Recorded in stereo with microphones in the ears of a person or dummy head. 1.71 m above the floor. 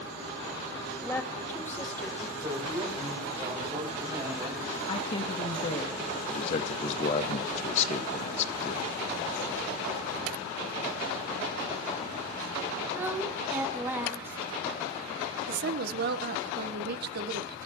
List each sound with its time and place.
1.0 s a woman speaking: 15° left (ahead or behind), 2.5 m
2.4 s a man speaking: 15° right (ahead or behind), 9.5 m
4.9 s a woman speaking: 35° left (ahead or behind), 2.5 m
6.3 s a man speaking: 40° left (ahead or behind), 1.8 m
12.9 s a woman speaking: 10° right (ahead or behind), 2.5 m
15.5 s a woman speaking: 55° right (ahead or behind), 1.4 m